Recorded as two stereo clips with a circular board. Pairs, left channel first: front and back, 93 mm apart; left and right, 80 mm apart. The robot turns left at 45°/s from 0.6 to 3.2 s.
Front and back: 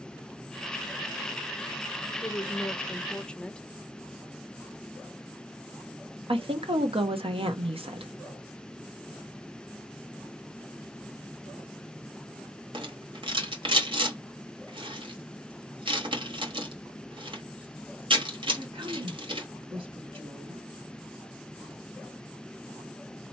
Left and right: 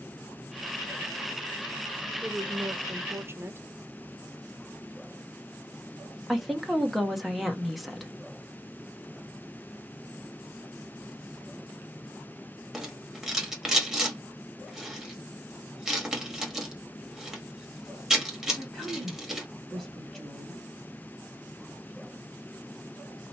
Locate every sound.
2.2 s a woman speaking: 30° right, 0.6 m; by 3.7 s 75° right, 0.6 m
6.3 s a woman speaking: straight behind, 1.0 m
12.7 s a rattle: 175° right, 1.4 m
18.6 s a woman speaking: straight behind, 2.5 m